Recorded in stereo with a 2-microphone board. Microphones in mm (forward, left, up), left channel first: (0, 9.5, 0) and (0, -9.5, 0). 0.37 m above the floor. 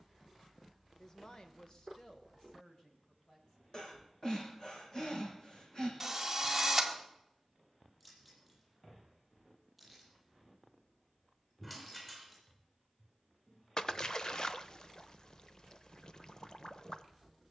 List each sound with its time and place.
1.0 s a woman speaking: 25° left (ahead or behind), 1.0 m; by 3.9 s 30° left (ahead or behind), 3.5 m
3.7 s breathing: 35° left (ahead or behind), 3.5 m
6.0 s a drill: 5° right (ahead or behind), 1.8 m
8.0 s keys jangling: centre (ahead or behind), 9.5 m
11.6 s a rattle: 10° left (ahead or behind), 4 m
13.8 s a splash: 35° left (ahead or behind), 0.7 m